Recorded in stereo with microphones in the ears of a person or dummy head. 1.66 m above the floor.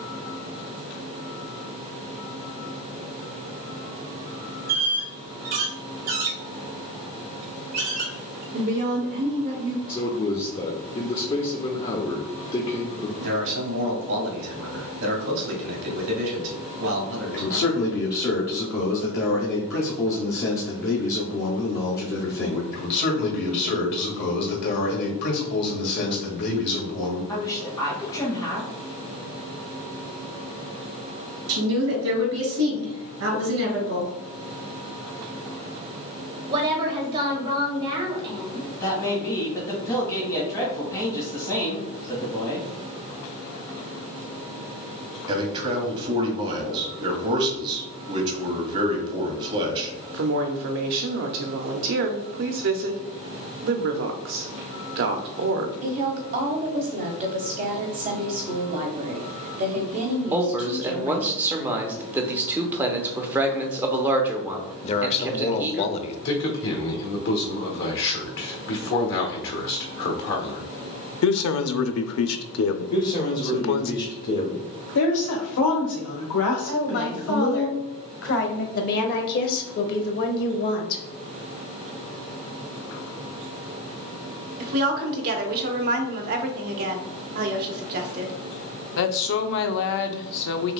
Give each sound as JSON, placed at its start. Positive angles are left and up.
{"t": 4.7, "sound": "a squeak", "side_deg": -45, "distance_m": 0.8}
{"t": 8.5, "sound": "a woman speaking", "side_deg": -50, "distance_m": 0.8}
{"t": 9.9, "sound": "a man speaking", "side_deg": 20, "distance_m": 0.7}
{"t": 13.2, "sound": "a man speaking", "side_deg": -70, "distance_m": 1.8}
{"t": 17.3, "sound": "a man speaking", "side_deg": 50, "distance_m": 0.7}
{"t": 22.7, "sound": "a man speaking", "side_deg": 65, "distance_m": 1.6}
{"t": 27.3, "sound": "a woman speaking", "side_deg": 20, "distance_m": 1.7}
{"t": 31.5, "sound": "a woman speaking", "side_deg": -80, "distance_m": 2.0}
{"t": 36.5, "sound": "a woman speaking", "side_deg": -30, "distance_m": 1.9}
{"t": 38.8, "sound": "a man speaking", "side_deg": 15, "distance_m": 1.7}
{"t": 45.3, "sound": "a man speaking", "side_deg": -30, "distance_m": 1.3}
{"t": 50.1, "sound": "a woman speaking", "side_deg": -50, "distance_m": 0.6}
{"t": 55.8, "sound": "a woman speaking", "side_deg": -35, "distance_m": 0.6}
{"t": 60.3, "sound": "a man speaking", "side_deg": -15, "distance_m": 0.8}
{"t": 64.8, "sound": "a man speaking", "side_deg": 35, "distance_m": 0.6}
{"t": 66.2, "sound": "a man speaking", "side_deg": 60, "distance_m": 1.2}
{"t": 71.2, "sound": "a man speaking", "side_deg": 80, "distance_m": 0.5}
{"t": 72.9, "sound": "a man speaking", "side_deg": 45, "distance_m": 1.0}
{"t": 75.0, "sound": "a woman speaking", "side_deg": 80, "distance_m": 1.0}
{"t": 76.7, "sound": "a woman speaking", "side_deg": 60, "distance_m": 1.1}
{"t": 78.8, "sound": "a woman speaking", "side_deg": 55, "distance_m": 0.7}
{"t": 84.6, "sound": "a woman speaking", "side_deg": -50, "distance_m": 0.9}
{"t": 89.0, "sound": "a woman speaking", "side_deg": 60, "distance_m": 0.6}